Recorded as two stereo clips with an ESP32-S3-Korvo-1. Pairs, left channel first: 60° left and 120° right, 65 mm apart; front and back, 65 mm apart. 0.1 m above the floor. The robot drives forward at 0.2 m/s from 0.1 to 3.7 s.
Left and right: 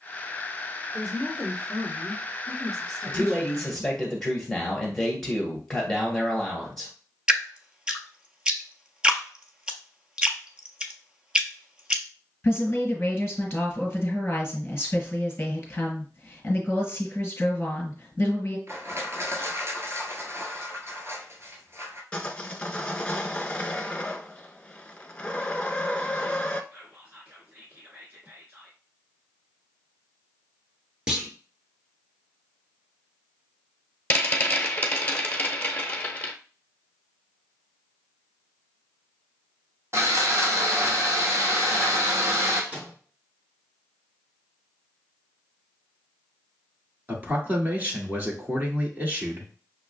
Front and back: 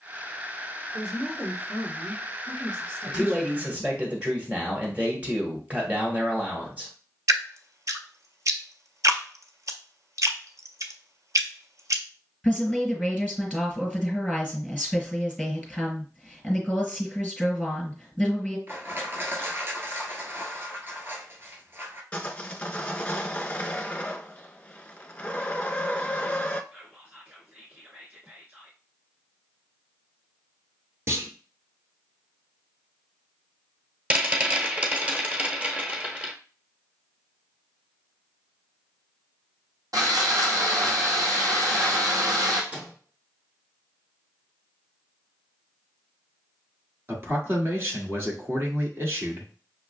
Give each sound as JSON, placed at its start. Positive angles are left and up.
{"t": 0.9, "sound": "a woman speaking", "azimuth_deg": -130, "distance_m": 2.5}
{"t": 3.1, "sound": "a man speaking", "azimuth_deg": 135, "distance_m": 1.4}
{"t": 7.3, "sound": "dripping", "azimuth_deg": 165, "distance_m": 0.6}
{"t": 12.4, "sound": "a woman speaking", "azimuth_deg": 95, "distance_m": 1.5}
{"t": 18.7, "sound": "crushing", "azimuth_deg": -140, "distance_m": 1.0}
{"t": 22.1, "sound": "sawing", "azimuth_deg": 20, "distance_m": 0.5}
{"t": 26.7, "sound": "whispering", "azimuth_deg": -155, "distance_m": 1.3}
{"t": 31.1, "sound": "a clunk", "azimuth_deg": 170, "distance_m": 1.1}
{"t": 34.1, "sound": "a rattle", "azimuth_deg": 115, "distance_m": 0.8}
{"t": 39.9, "sound": "sawing", "azimuth_deg": -165, "distance_m": 1.4}
{"t": 42.7, "sound": "a microwave", "azimuth_deg": -130, "distance_m": 1.5}
{"t": 47.1, "sound": "a man speaking", "azimuth_deg": -165, "distance_m": 1.4}